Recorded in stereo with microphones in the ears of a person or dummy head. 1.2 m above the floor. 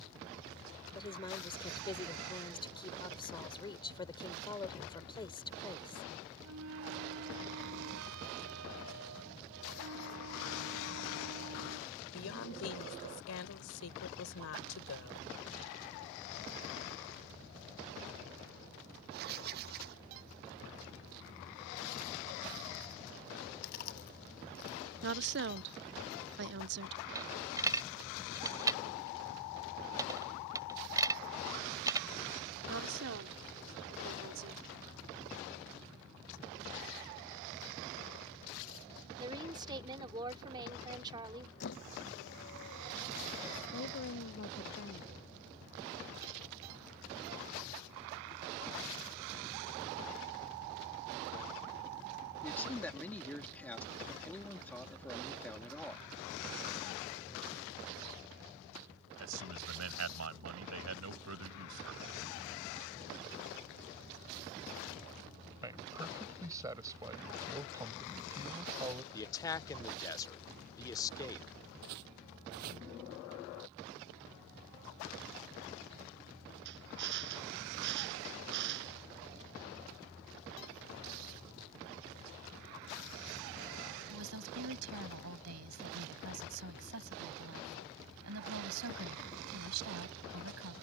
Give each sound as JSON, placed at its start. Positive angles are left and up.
{"t": 0.9, "sound": "a woman speaking", "side_deg": 25}
{"t": 6.4, "sound": "a flute", "side_deg": -80}
{"t": 12.1, "sound": "a woman speaking", "side_deg": 85}
{"t": 19.1, "sound": "writing", "side_deg": -55}
{"t": 23.6, "sound": "chewing", "side_deg": 50}
{"t": 25.0, "sound": "a woman speaking", "side_deg": -55}
{"t": 27.1, "sound": "a dropped coin", "side_deg": -15}
{"t": 32.7, "sound": "a woman speaking", "side_deg": -70}
{"t": 39.2, "sound": "a woman speaking", "side_deg": -25}
{"t": 41.6, "sound": "a squeak", "side_deg": 55}
{"t": 43.7, "sound": "a woman speaking", "side_deg": 60}
{"t": 52.4, "sound": "a man speaking", "side_deg": 10}
{"t": 59.2, "sound": "a man speaking", "side_deg": -80}
{"t": 65.6, "sound": "a man speaking", "side_deg": -20}
{"t": 69.1, "sound": "a man speaking", "side_deg": 20}
{"t": 71.8, "sound": "footsteps", "side_deg": -50}
{"t": 76.7, "sound": "a drill", "side_deg": -60}
{"t": 84.1, "sound": "a woman speaking", "side_deg": -80}